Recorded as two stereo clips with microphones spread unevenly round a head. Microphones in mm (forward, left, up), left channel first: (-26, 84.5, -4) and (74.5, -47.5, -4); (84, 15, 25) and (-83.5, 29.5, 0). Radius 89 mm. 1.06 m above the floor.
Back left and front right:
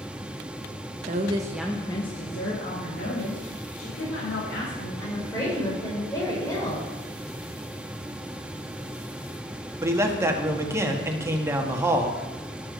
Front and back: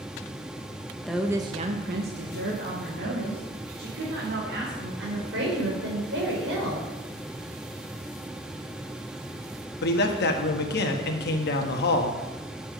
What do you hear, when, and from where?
1.1 s a woman speaking: 95° right, 1.1 m; by 4.9 s 150° left, 4.5 m
5.0 s a woman speaking: 160° right, 4.5 m
9.8 s a man speaking: 20° left, 1.5 m